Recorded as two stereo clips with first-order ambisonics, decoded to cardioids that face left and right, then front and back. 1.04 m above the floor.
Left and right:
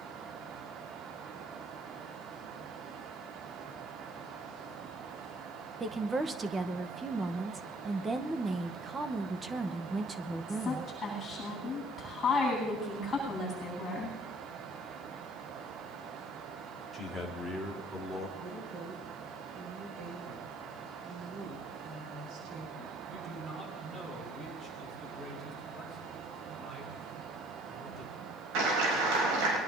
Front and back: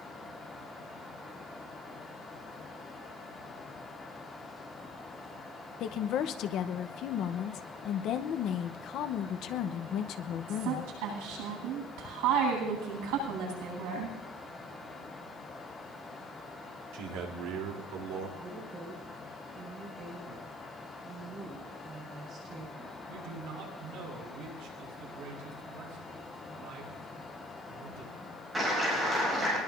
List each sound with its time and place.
5.8 s a woman speaking: 20° right, 0.8 m
10.5 s a woman speaking: 165° left, 10 m
16.9 s a man speaking: 170° right, 3.5 m
18.4 s a woman speaking: 125° right, 5.5 m
23.1 s a man speaking: 160° right, 5 m
28.5 s a clap: 105° right, 8 m